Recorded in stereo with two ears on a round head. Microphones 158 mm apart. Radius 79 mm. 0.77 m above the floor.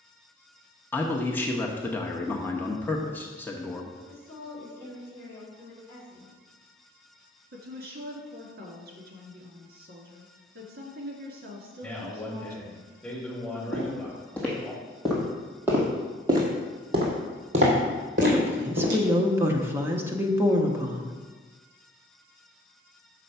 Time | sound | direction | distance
0.9 | a man speaking | 10° left (ahead or behind) | 0.7 m
4.0 | a woman speaking | 15° left (ahead or behind) | 2.5 m
7.5 | a woman speaking | 55° right (ahead or behind) | 1.8 m
11.8 | a man speaking | 5° left (ahead or behind) | 3 m
13.7 | footsteps | 15° left (ahead or behind) | 2.5 m
18.2 | a woman speaking | 10° right (ahead or behind) | 0.9 m